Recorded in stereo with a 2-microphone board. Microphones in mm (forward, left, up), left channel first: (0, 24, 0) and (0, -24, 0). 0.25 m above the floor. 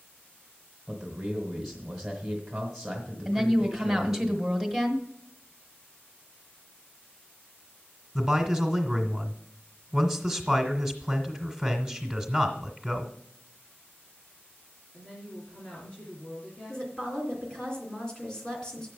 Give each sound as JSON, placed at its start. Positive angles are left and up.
{"t": 0.9, "sound": "a man speaking", "side_deg": 5, "distance_m": 1.9}
{"t": 3.2, "sound": "a woman speaking", "side_deg": 0, "distance_m": 1.6}
{"t": 8.2, "sound": "a man speaking", "side_deg": -10, "distance_m": 1.3}
{"t": 14.9, "sound": "a woman speaking", "side_deg": 25, "distance_m": 3.0}
{"t": 16.7, "sound": "a woman speaking", "side_deg": 15, "distance_m": 3.0}